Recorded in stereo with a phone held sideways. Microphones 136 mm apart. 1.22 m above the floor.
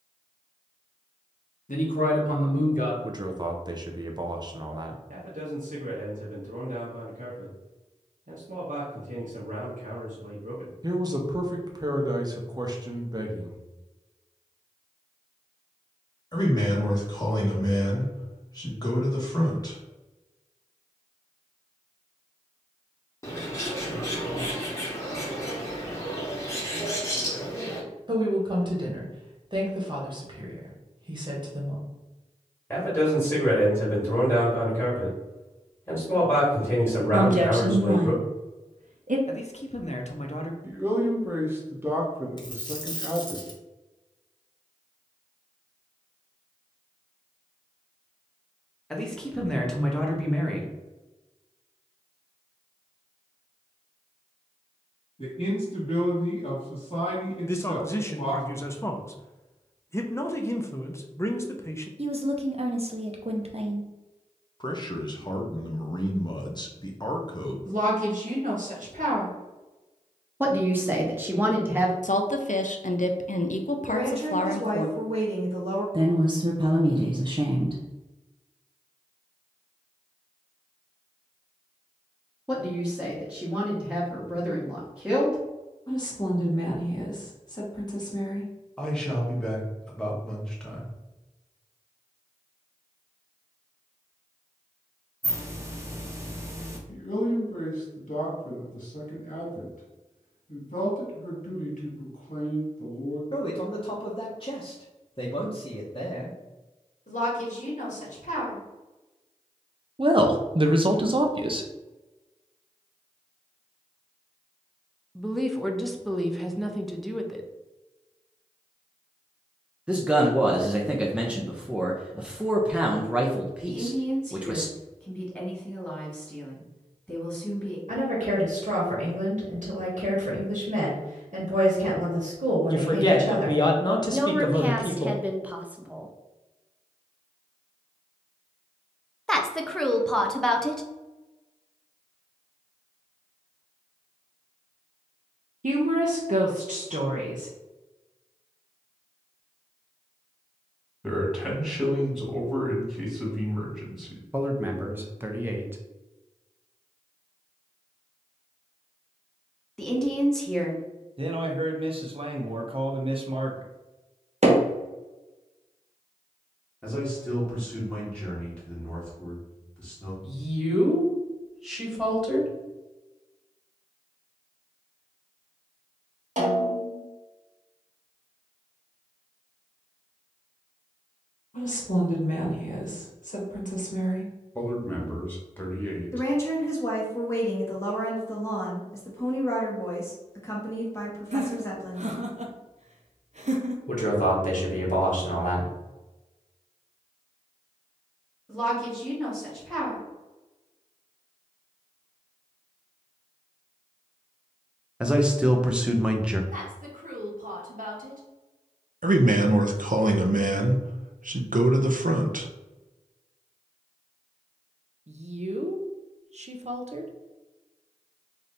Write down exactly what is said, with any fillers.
Then he cried upon the moon god. Woodrow thought they should be abolished and all that. Half a dozen cigarette ends had been thrown down behind the carpet, and a small box containing some round counters lay broken. Here was a perfect paradise of question begging. Every man worth calling a man should go to the front. So we will come to dinner. Thank the Father Superior, he said to them all. Half a dozen cigarette ends had been thrown down upon the carpet, and a small box containing some round counters lay broken. At least keep him there till my daughter... He really embraced the doctrine of the second advent. At least keep him there till my daughter be married. The instability of society itself. This opposition argues as follows. Hypnotic influence brings the patient... He was looking earnestly at Gwynplaine. Pressure is hardened the marine muds, the Arco. Law gives you no such power. What do you say, that she wanted to have salt the fish and dip in equal parts of flour and wife were waiting at the lower... Then was Sir Palamedes ashamed. What do you say, that she wanted to have her brother-in-law killed? What a splendid man he is, said Princess Mary. I shall be back about lunchtime. He really embraced the doctrine of the second advent and felt it her duty to proclaim the Lord. Throw it on the top of that chest. They won't see it there. The law gives you no such power. Well, the result is obvious. Belief or disbelief has nothing to do with it. This gun was, as I think I've mentioned before, a four-pound rifled piece, Indians which was... can beat anything alive stealing. They will soon be... I never cared a straw for England until I cared for English men, and boys can't love the school when they hate each other. We ought not to speak of other people. No repast had been possible. That's the cruel part about it. Humorous ghost stories. There are ten shillings over in case of emergency. Colored members, thirty-eight. The Indians here. Then I heard Missus Langmore call to Miss Margaret. As I still pursued my journey to the northward, the snow... You? She faltered. What a splendid man he is, said Princess Mary. Colored members, thirty-eight. The rancher and his wife were waiting at the lower end of the lawn as the Pony Rider boys, accompanied by Professor Zeppelin. Woodrow thought they should be abolished and all that. The law gives you no such power. As I still pursued my journey... That's the cruel part about it. Every man worth calling a man should go to the front. You? She faltered.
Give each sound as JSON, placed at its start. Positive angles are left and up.
{"t": 1.7, "sound": "a man speaking", "side_deg": 70, "distance_m": 1.1}
{"t": 3.0, "sound": "a man speaking", "side_deg": -30, "distance_m": 0.5}
{"t": 5.1, "sound": "a man speaking", "side_deg": -75, "distance_m": 0.9}
{"t": 10.8, "sound": "a man speaking", "side_deg": -30, "distance_m": 0.7}
{"t": 16.3, "sound": "a man speaking", "side_deg": 30, "distance_m": 1.7}
{"t": 23.2, "sound": "a bird", "side_deg": 25, "distance_m": 1.0}
{"t": 28.1, "sound": "a woman speaking", "side_deg": -35, "distance_m": 1.1}
{"t": 32.7, "sound": "a man speaking", "side_deg": 15, "distance_m": 1.8}
{"t": 37.1, "sound": "a woman speaking", "side_deg": -70, "distance_m": 0.8}
{"t": 39.3, "sound": "a man speaking", "side_deg": 55, "distance_m": 0.7}
{"t": 40.6, "sound": "a man speaking", "side_deg": -15, "distance_m": 0.9}
{"t": 42.4, "sound": "a dropped coin", "side_deg": 35, "distance_m": 0.6}
{"t": 48.9, "sound": "a man speaking", "side_deg": 5, "distance_m": 0.9}
{"t": 55.2, "sound": "a man speaking", "side_deg": 45, "distance_m": 1.7}
{"t": 57.5, "sound": "a man speaking", "side_deg": 20, "distance_m": 0.6}
{"t": 62.0, "sound": "a woman speaking", "side_deg": -50, "distance_m": 0.7}
{"t": 64.6, "sound": "a man speaking", "side_deg": 35, "distance_m": 0.7}
{"t": 67.7, "sound": "a woman speaking", "side_deg": -75, "distance_m": 1.5}
{"t": 70.4, "sound": "a woman speaking", "side_deg": -15, "distance_m": 0.9}
{"t": 72.0, "sound": "a woman speaking", "side_deg": 65, "distance_m": 0.5}
{"t": 73.9, "sound": "a woman speaking", "side_deg": -50, "distance_m": 1.1}
{"t": 75.9, "sound": "a woman speaking", "side_deg": -35, "distance_m": 0.5}
{"t": 82.5, "sound": "a woman speaking", "side_deg": -5, "distance_m": 1.0}
{"t": 85.9, "sound": "a woman speaking", "side_deg": 30, "distance_m": 1.3}
{"t": 88.8, "sound": "a man speaking", "side_deg": 5, "distance_m": 1.2}
{"t": 95.2, "sound": "a hiss", "side_deg": -20, "distance_m": 0.7}
{"t": 96.9, "sound": "a man speaking", "side_deg": 70, "distance_m": 2.0}
{"t": 103.3, "sound": "a man speaking", "side_deg": 35, "distance_m": 0.7}
{"t": 107.1, "sound": "a woman speaking", "side_deg": 60, "distance_m": 1.7}
{"t": 110.0, "sound": "a woman speaking", "side_deg": -40, "distance_m": 0.5}
{"t": 115.2, "sound": "a woman speaking", "side_deg": 0, "distance_m": 0.6}
{"t": 119.9, "sound": "a man speaking", "side_deg": -10, "distance_m": 0.6}
{"t": 123.7, "sound": "a woman speaking", "side_deg": 5, "distance_m": 1.5}
{"t": 127.9, "sound": "a woman speaking", "side_deg": -65, "distance_m": 1.3}
{"t": 132.7, "sound": "a woman speaking", "side_deg": 30, "distance_m": 0.7}
{"t": 134.1, "sound": "a woman speaking", "side_deg": -10, "distance_m": 0.6}
{"t": 139.3, "sound": "a woman speaking", "side_deg": 5, "distance_m": 0.5}
{"t": 145.6, "sound": "a woman speaking", "side_deg": -70, "distance_m": 0.6}
{"t": 151.0, "sound": "a man speaking", "side_deg": 0, "distance_m": 1.5}
{"t": 154.3, "sound": "a man speaking", "side_deg": -15, "distance_m": 0.6}
{"t": 159.8, "sound": "a woman speaking", "side_deg": 5, "distance_m": 0.9}
{"t": 161.2, "sound": "a man speaking", "side_deg": -40, "distance_m": 0.7}
{"t": 164.4, "sound": "hammering", "side_deg": -55, "distance_m": 1.0}
{"t": 166.8, "sound": "a man speaking", "side_deg": 10, "distance_m": 1.5}
{"t": 170.2, "sound": "a woman speaking", "side_deg": 0, "distance_m": 1.4}
{"t": 176.4, "sound": "a snare drum", "side_deg": -65, "distance_m": 1.3}
{"t": 181.5, "sound": "a woman speaking", "side_deg": 70, "distance_m": 1.3}
{"t": 184.6, "sound": "a man speaking", "side_deg": 15, "distance_m": 1.1}
{"t": 186.1, "sound": "a woman speaking", "side_deg": 20, "distance_m": 1.3}
{"t": 191.3, "sound": "laughter", "side_deg": -55, "distance_m": 0.8}
{"t": 193.9, "sound": "a man speaking", "side_deg": 70, "distance_m": 1.2}
{"t": 198.5, "sound": "a woman speaking", "side_deg": 0, "distance_m": 1.7}
{"t": 205.0, "sound": "a man speaking", "side_deg": -10, "distance_m": 0.6}
{"t": 206.5, "sound": "a woman speaking", "side_deg": -80, "distance_m": 1.0}
{"t": 209.0, "sound": "a man speaking", "side_deg": -80, "distance_m": 0.5}
{"t": 215.1, "sound": "a woman speaking", "side_deg": -55, "distance_m": 0.5}